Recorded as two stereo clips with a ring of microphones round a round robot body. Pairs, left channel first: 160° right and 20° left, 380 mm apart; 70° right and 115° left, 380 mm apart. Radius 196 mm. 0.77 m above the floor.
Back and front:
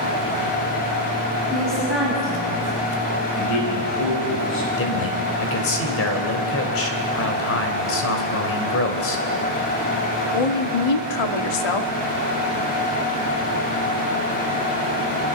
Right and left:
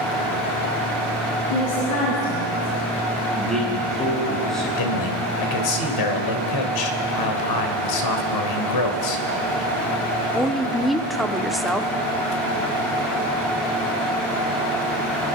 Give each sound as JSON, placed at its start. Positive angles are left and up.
{"t": 1.5, "sound": "a woman speaking", "azimuth_deg": -70, "distance_m": 6.5}
{"t": 3.4, "sound": "a man speaking", "azimuth_deg": -155, "distance_m": 10.0}
{"t": 4.8, "sound": "a man speaking", "azimuth_deg": -100, "distance_m": 3.0}
{"t": 10.3, "sound": "a woman speaking", "azimuth_deg": -160, "distance_m": 1.5}